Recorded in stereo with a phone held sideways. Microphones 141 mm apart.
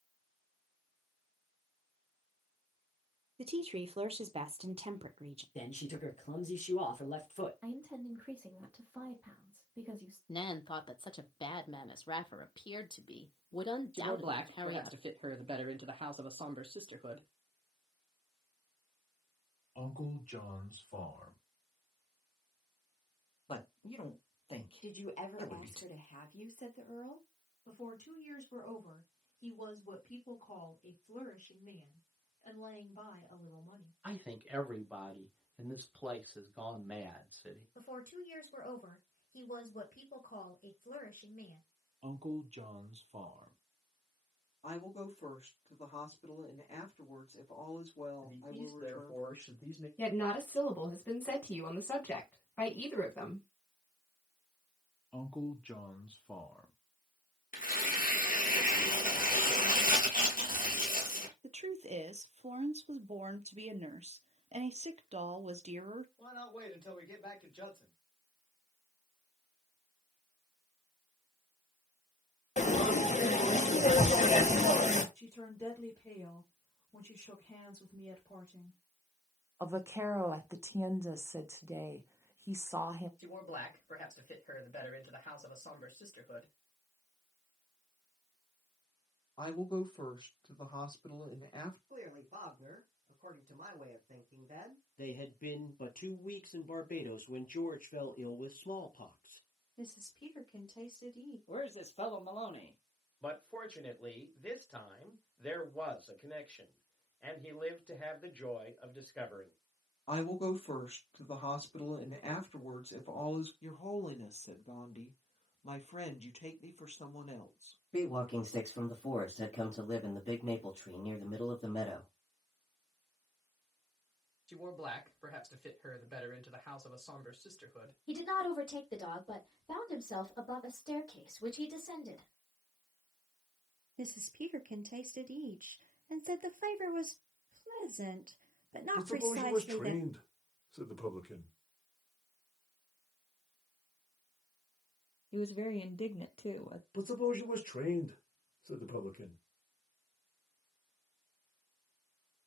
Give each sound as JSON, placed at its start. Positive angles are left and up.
{"t": 3.4, "sound": "a woman speaking", "side_deg": -45, "distance_m": 0.5}
{"t": 5.5, "sound": "a man speaking", "side_deg": 55, "distance_m": 1.1}
{"t": 7.6, "sound": "a woman speaking", "side_deg": -10, "distance_m": 1.0}
{"t": 10.3, "sound": "a woman speaking", "side_deg": 35, "distance_m": 0.5}
{"t": 13.9, "sound": "a man speaking", "side_deg": -40, "distance_m": 0.5}
{"t": 19.8, "sound": "a man speaking", "side_deg": 60, "distance_m": 2.5}
{"t": 23.5, "sound": "a man speaking", "side_deg": 45, "distance_m": 0.9}
{"t": 24.8, "sound": "a woman speaking", "side_deg": 65, "distance_m": 1.0}
{"t": 27.7, "sound": "a woman speaking", "side_deg": 60, "distance_m": 1.4}
{"t": 34.0, "sound": "a man speaking", "side_deg": -10, "distance_m": 0.9}
{"t": 37.8, "sound": "a woman speaking", "side_deg": 70, "distance_m": 1.3}
{"t": 42.0, "sound": "a man speaking", "side_deg": -50, "distance_m": 0.6}
{"t": 44.6, "sound": "a woman speaking", "side_deg": 50, "distance_m": 1.4}
{"t": 48.2, "sound": "a man speaking", "side_deg": 15, "distance_m": 1.2}
{"t": 50.0, "sound": "a woman speaking", "side_deg": 15, "distance_m": 1.6}
{"t": 55.1, "sound": "a man speaking", "side_deg": 10, "distance_m": 0.6}
{"t": 57.5, "sound": "tearing paper", "side_deg": 80, "distance_m": 1.0}
{"t": 61.4, "sound": "a woman speaking", "side_deg": -50, "distance_m": 0.5}
{"t": 66.2, "sound": "a man speaking", "side_deg": 35, "distance_m": 2.0}
{"t": 72.6, "sound": "frying", "side_deg": 60, "distance_m": 0.6}
{"t": 75.2, "sound": "a woman speaking", "side_deg": 25, "distance_m": 2.5}
{"t": 79.6, "sound": "a woman speaking", "side_deg": -20, "distance_m": 0.6}
{"t": 83.2, "sound": "a man speaking", "side_deg": 60, "distance_m": 1.9}
{"t": 89.4, "sound": "a woman speaking", "side_deg": 30, "distance_m": 1.0}
{"t": 91.9, "sound": "a man speaking", "side_deg": -70, "distance_m": 1.3}
{"t": 95.0, "sound": "a man speaking", "side_deg": 75, "distance_m": 0.8}
{"t": 99.8, "sound": "a woman speaking", "side_deg": 35, "distance_m": 1.9}
{"t": 101.5, "sound": "a man speaking", "side_deg": 50, "distance_m": 0.8}
{"t": 103.2, "sound": "a man speaking", "side_deg": 5, "distance_m": 1.2}
{"t": 110.1, "sound": "a woman speaking", "side_deg": 45, "distance_m": 1.2}
{"t": 113.6, "sound": "a woman speaking", "side_deg": 55, "distance_m": 0.8}
{"t": 117.9, "sound": "a man speaking", "side_deg": 50, "distance_m": 1.5}
{"t": 124.5, "sound": "a man speaking", "side_deg": 5, "distance_m": 1.4}
{"t": 128.1, "sound": "a woman speaking", "side_deg": 35, "distance_m": 2.0}
{"t": 134.0, "sound": "a woman speaking", "side_deg": -70, "distance_m": 0.6}
{"t": 138.9, "sound": "a man speaking", "side_deg": 0, "distance_m": 0.9}
{"t": 145.3, "sound": "a woman speaking", "side_deg": 45, "distance_m": 0.6}
{"t": 146.9, "sound": "a man speaking", "side_deg": 75, "distance_m": 1.0}